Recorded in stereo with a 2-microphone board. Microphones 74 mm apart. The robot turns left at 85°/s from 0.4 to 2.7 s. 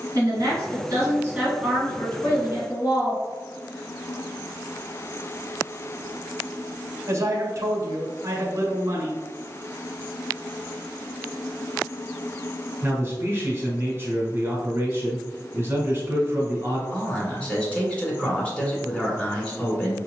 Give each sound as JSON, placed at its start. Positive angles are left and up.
{"t": 0.1, "sound": "a woman speaking", "azimuth_deg": -75, "distance_m": 1.9}
{"t": 7.1, "sound": "a man speaking", "side_deg": -35, "distance_m": 1.2}
{"t": 12.8, "sound": "a man speaking", "side_deg": -25, "distance_m": 1.5}
{"t": 16.9, "sound": "a man speaking", "side_deg": 15, "distance_m": 1.4}